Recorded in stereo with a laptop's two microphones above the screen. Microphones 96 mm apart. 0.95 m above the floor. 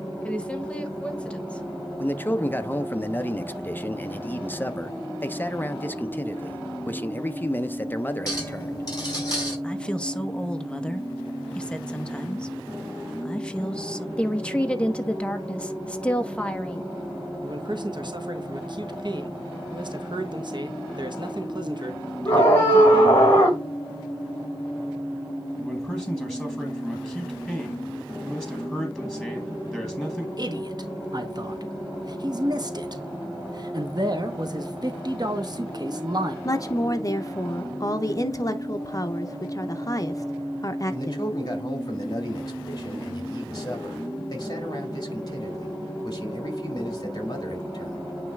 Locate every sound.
0.2 s a woman speaking: 10° left (ahead or behind), 0.9 m
2.0 s a man speaking: 20° left (ahead or behind), 0.6 m
8.3 s a clink: 40° left (ahead or behind), 4 m
9.6 s a woman speaking: 10° left (ahead or behind), 1.0 m
14.2 s a woman speaking: 10° left (ahead or behind), 1.2 m
17.4 s a man speaking: 55° right (ahead or behind), 1.2 m
22.2 s a scream: 20° left (ahead or behind), 5 m
25.6 s a man speaking: 5° right (ahead or behind), 1.1 m
30.4 s a man speaking: 45° right (ahead or behind), 1.0 m
36.5 s a woman speaking: 35° left (ahead or behind), 0.6 m
40.9 s a man speaking: 45° left (ahead or behind), 2.5 m